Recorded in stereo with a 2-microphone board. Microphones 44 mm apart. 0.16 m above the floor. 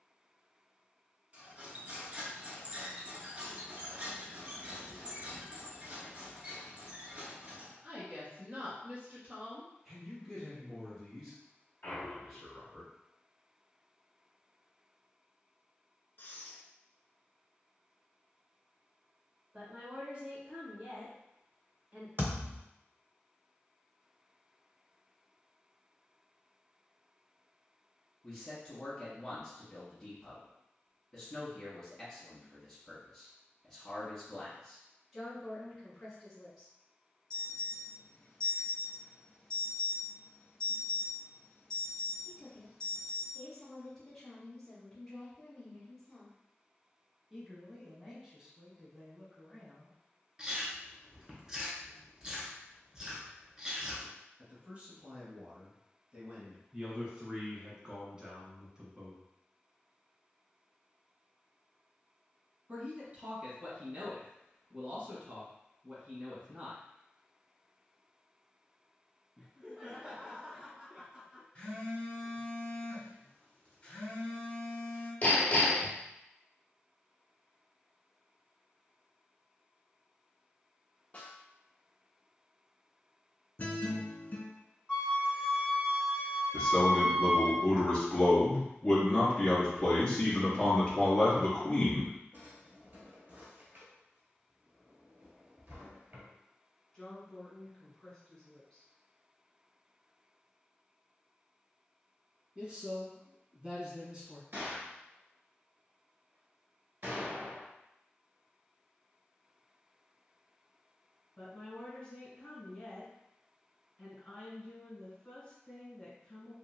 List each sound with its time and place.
1.3 s cutlery clinking: 35° right (ahead or behind), 1.0 m
7.8 s a woman speaking: 35° right (ahead or behind), 1.3 m
9.8 s a man speaking: 5° right (ahead or behind), 1.1 m
11.8 s a clunk: 50° left (ahead or behind), 1.1 m
16.2 s breathing: 50° left (ahead or behind), 0.5 m
19.5 s a woman speaking: 30° right (ahead or behind), 2.0 m
22.2 s a thud: 60° right (ahead or behind), 1.4 m
28.2 s a man speaking: 10° left (ahead or behind), 1.2 m
35.1 s a woman speaking: 5° right (ahead or behind), 1.5 m
37.3 s an alarm: 20° left (ahead or behind), 1.4 m
42.2 s a woman speaking: 5° left (ahead or behind), 1.2 m
47.3 s a man speaking: 10° right (ahead or behind), 1.0 m
50.4 s chewing: 15° right (ahead or behind), 0.9 m
54.4 s a man speaking: 30° right (ahead or behind), 1.4 m
56.7 s a man speaking: 20° right (ahead or behind), 1.0 m
62.7 s a man speaking: 30° right (ahead or behind), 1.3 m
69.4 s laughter: 20° right (ahead or behind), 1.2 m
71.5 s a phone buzzing: 25° left (ahead or behind), 1.6 m
75.2 s hammering: 40° left (ahead or behind), 1.1 m
81.1 s a snare drum: 35° left (ahead or behind), 1.1 m
83.6 s a guitar: 40° left (ahead or behind), 0.6 m
84.9 s a flute: 15° left (ahead or behind), 1.9 m
86.5 s a man speaking: 10° left (ahead or behind), 1.3 m
92.3 s a drawer: 50° right (ahead or behind), 1.6 m
96.9 s a woman speaking: 15° left (ahead or behind), 1.5 m
102.5 s a man speaking: 25° right (ahead or behind), 1.1 m
104.5 s a gunshot: 55° right (ahead or behind), 1.5 m
111.4 s a woman speaking: 25° left (ahead or behind), 1.8 m